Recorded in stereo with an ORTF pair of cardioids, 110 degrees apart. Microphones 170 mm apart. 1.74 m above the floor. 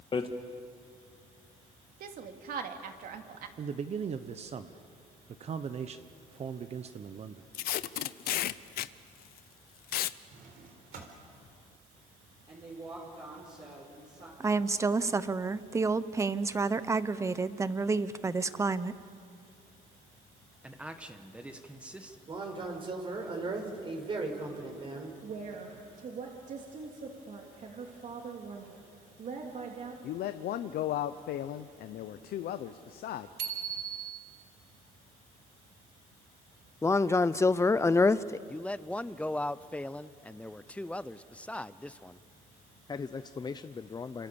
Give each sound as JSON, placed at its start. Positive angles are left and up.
{"t": 0.1, "sound": "hammering", "azimuth_deg": 30, "distance_m": 1.6}
{"t": 2.0, "sound": "a woman speaking", "azimuth_deg": -60, "distance_m": 2.5}
{"t": 3.6, "sound": "a man speaking", "azimuth_deg": -40, "distance_m": 1.0}
{"t": 7.5, "sound": "tape being pulled", "azimuth_deg": 65, "distance_m": 0.8}
{"t": 10.3, "sound": "a drawer", "azimuth_deg": -60, "distance_m": 4.0}
{"t": 12.5, "sound": "a woman speaking", "azimuth_deg": -30, "distance_m": 6.0}
{"t": 14.4, "sound": "a woman speaking", "azimuth_deg": -15, "distance_m": 0.9}
{"t": 20.6, "sound": "a man speaking", "azimuth_deg": -5, "distance_m": 1.5}
{"t": 22.3, "sound": "a man speaking", "azimuth_deg": -30, "distance_m": 5.0}
{"t": 25.2, "sound": "a woman speaking", "azimuth_deg": -45, "distance_m": 3.0}
{"t": 30.0, "sound": "a man speaking", "azimuth_deg": 65, "distance_m": 0.9}
{"t": 33.4, "sound": "a bicycle bell", "azimuth_deg": -70, "distance_m": 2.5}
{"t": 36.8, "sound": "a man speaking", "azimuth_deg": 15, "distance_m": 0.7}
{"t": 38.5, "sound": "a man speaking", "azimuth_deg": 5, "distance_m": 0.7}
{"t": 42.9, "sound": "a man speaking", "azimuth_deg": 25, "distance_m": 0.7}